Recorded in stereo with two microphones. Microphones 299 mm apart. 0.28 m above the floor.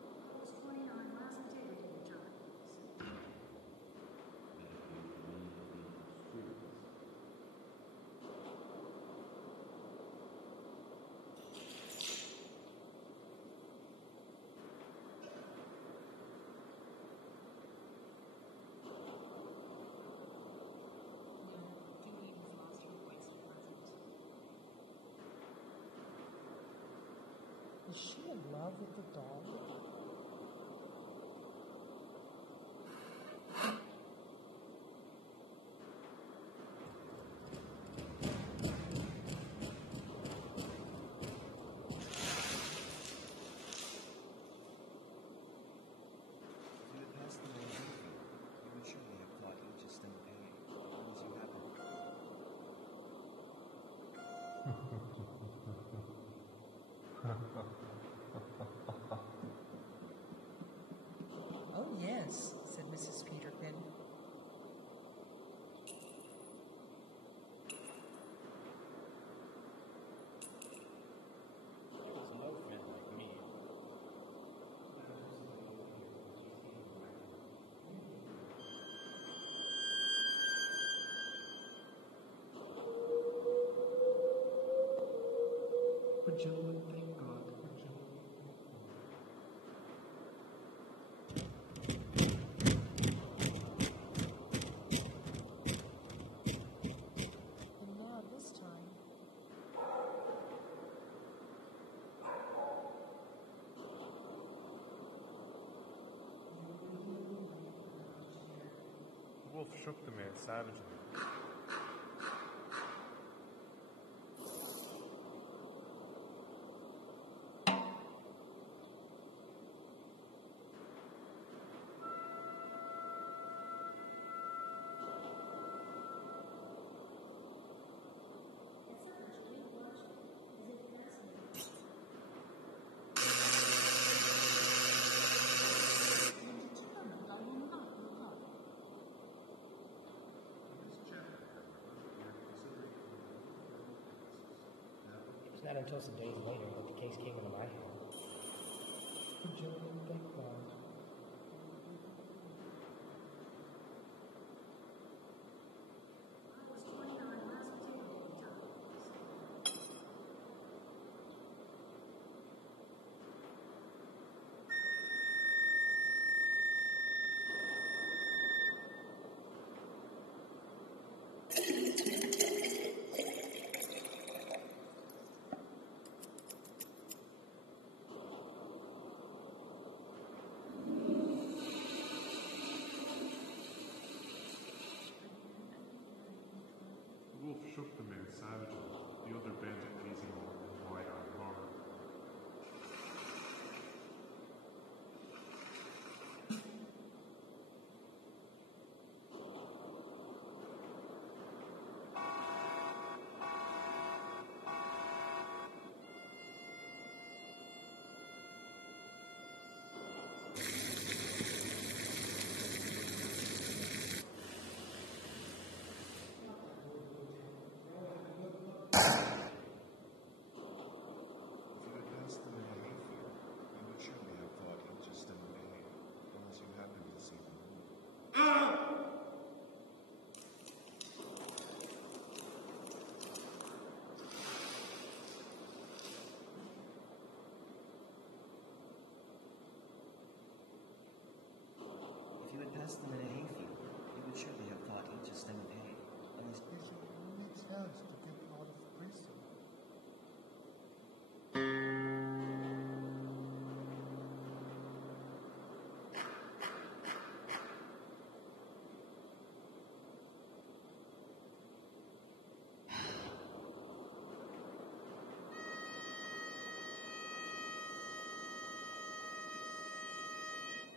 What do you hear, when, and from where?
0.2 s a woman speaking: 75° left (ahead or behind), 5 m; by 2.9 s 35° left (ahead or behind), 3.5 m
3.0 s dishes clattering: 65° left (ahead or behind), 2 m
4.5 s a man speaking: 25° left (ahead or behind), 2.5 m
11.4 s keys jangling: 80° right, 8 m
15.2 s a cowbell: 60° right (ahead or behind), 4.5 m
21.4 s a woman speaking: 60° left (ahead or behind), 2.5 m
27.9 s a woman speaking: 15° left (ahead or behind), 1.1 m
32.9 s sawing: 55° right (ahead or behind), 0.6 m
36.9 s a rattle: 15° right (ahead or behind), 3.5 m
42.0 s crumpling: centre (ahead or behind), 7 m
46.8 s a man speaking: 35° left (ahead or behind), 1.4 m
51.8 s a doorbell: 40° left (ahead or behind), 4.5 m
54.6 s laughter: 5° left (ahead or behind), 1.3 m
59.4 s footsteps: 50° right (ahead or behind), 0.9 m; by 61.6 s 65° right (ahead or behind), 2.5 m
61.7 s a woman speaking: 35° right (ahead or behind), 1.2 m
65.9 s a clink: 20° right (ahead or behind), 2 m
72.0 s a man speaking: 30° right (ahead or behind), 1.0 m
74.7 s a man speaking: 80° right, 9.5 m
78.6 s a violin: 20° left (ahead or behind), 10 m
82.7 s an alarm: centre (ahead or behind), 3.5 m
86.3 s a man speaking: 65° right (ahead or behind), 2.5 m
87.6 s a man speaking: 45° left (ahead or behind), 2 m
91.3 s a rattle: 25° right (ahead or behind), 0.6 m
97.8 s a woman speaking: 15° left (ahead or behind), 1.0 m
99.7 s a dog barking: 70° left (ahead or behind), 4 m
106.5 s a woman speaking: 40° right (ahead or behind), 8 m
109.5 s a man speaking: 5° left (ahead or behind), 0.9 m
111.1 s a clap: 55° right (ahead or behind), 3 m
114.4 s a dropped coin: 10° left (ahead or behind), 2 m
117.7 s a snare drum: 25° left (ahead or behind), 0.6 m
122.0 s a flute: 60° right (ahead or behind), 3 m
128.9 s a woman speaking: 20° left (ahead or behind), 5 m
131.5 s a clunk: 55° right (ahead or behind), 0.7 m
133.2 s a buzzer: 55° right (ahead or behind), 0.6 m
136.4 s a woman speaking: 15° left (ahead or behind), 3 m
140.7 s a man speaking: 60° left (ahead or behind), 5 m
145.4 s a man speaking: 25° left (ahead or behind), 1.3 m
148.1 s a bell: 60° left (ahead or behind), 4 m
149.4 s a man speaking: 25° left (ahead or behind), 1.6 m
151.5 s a woman speaking: 55° right (ahead or behind), 2.5 m
156.5 s a woman speaking: 55° left (ahead or behind), 4 m
159.7 s cutlery clinking: 5° left (ahead or behind), 0.6 m
164.7 s a flute: 50° right (ahead or behind), 1.4 m
171.5 s a splash: 30° right (ahead or behind), 1.3 m
176.1 s scissors: 25° left (ahead or behind), 0.9 m
180.7 s a toilet flushing: 60° right (ahead or behind), 1.9 m
185.2 s a woman speaking: 40° left (ahead or behind), 2 m
187.3 s a man speaking: centre (ahead or behind), 2.5 m
192.6 s a sliding door: 60° left (ahead or behind), 2 m
196.5 s a snare drum: 60° left (ahead or behind), 2 m
202.2 s a buzzer: 70° left (ahead or behind), 0.5 m
206.0 s a violin: 5° left (ahead or behind), 3.5 m
210.6 s boiling: 35° right (ahead or behind), 0.7 m
214.3 s boiling: 50° right (ahead or behind), 9 m
216.3 s a man speaking: 35° left (ahead or behind), 7.5 m
218.9 s a gunshot: 10° right (ahead or behind), 0.7 m
221.7 s a man speaking: 40° left (ahead or behind), 1.9 m
228.3 s a scream: 35° right (ahead or behind), 2.5 m
230.3 s frying: 20° left (ahead or behind), 3 m
234.2 s crumpling: 75° right (ahead or behind), 8.5 m
236.6 s a snare drum: 45° right (ahead or behind), 9 m
242.4 s a man speaking: 30° right (ahead or behind), 1.8 m
246.7 s a man speaking: 15° right (ahead or behind), 1.4 m
251.6 s a guitar: 5° right (ahead or behind), 2 m
256.1 s a clap: 25° right (ahead or behind), 2.5 m
262.9 s breathing: 30° right (ahead or behind), 1.5 m
265.5 s a violin: 5° left (ahead or behind), 1.9 m